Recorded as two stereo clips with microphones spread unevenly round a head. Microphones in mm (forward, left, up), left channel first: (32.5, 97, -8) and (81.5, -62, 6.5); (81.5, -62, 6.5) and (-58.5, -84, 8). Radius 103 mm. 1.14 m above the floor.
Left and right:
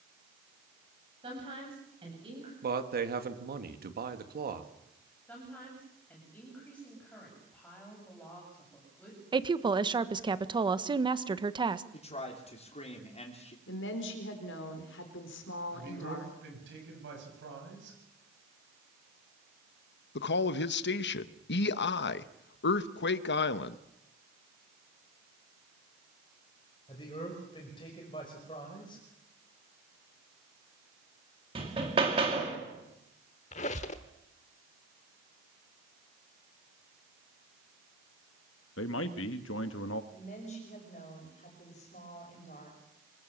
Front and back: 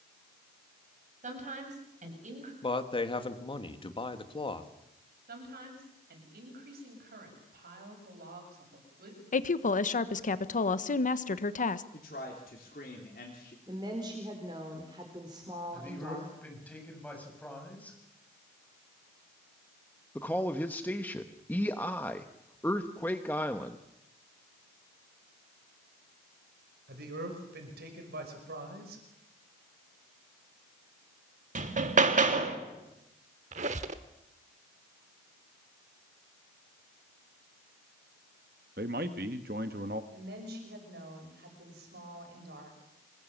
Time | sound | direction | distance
1.2 | a woman speaking | 140° right | 8 m
2.6 | a man speaking | 45° right | 2 m
5.3 | a woman speaking | 170° right | 8.5 m
9.3 | a woman speaking | 10° right | 1.3 m
11.9 | a man speaking | 55° left | 3.5 m
13.7 | a woman speaking | 120° left | 4.5 m
15.7 | a man speaking | 70° right | 9 m
20.1 | a man speaking | 90° left | 0.9 m
26.9 | a man speaking | 175° left | 5.5 m
31.6 | hammering | 140° right | 2.5 m
33.5 | a squeak | 155° left | 1.1 m
38.8 | a man speaking | 140° left | 1.3 m
40.1 | a woman speaking | 165° left | 6.5 m